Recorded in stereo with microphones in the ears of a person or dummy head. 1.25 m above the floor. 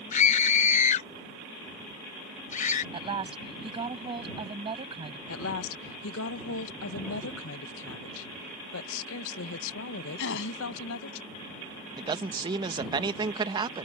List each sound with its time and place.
0.1 s a scream: 45° left (ahead or behind)
2.9 s a woman speaking: 25° right (ahead or behind)
5.3 s a woman speaking: 80° left
10.2 s a gasp: 75° left (ahead or behind)
12.0 s a man speaking: 25° right (ahead or behind)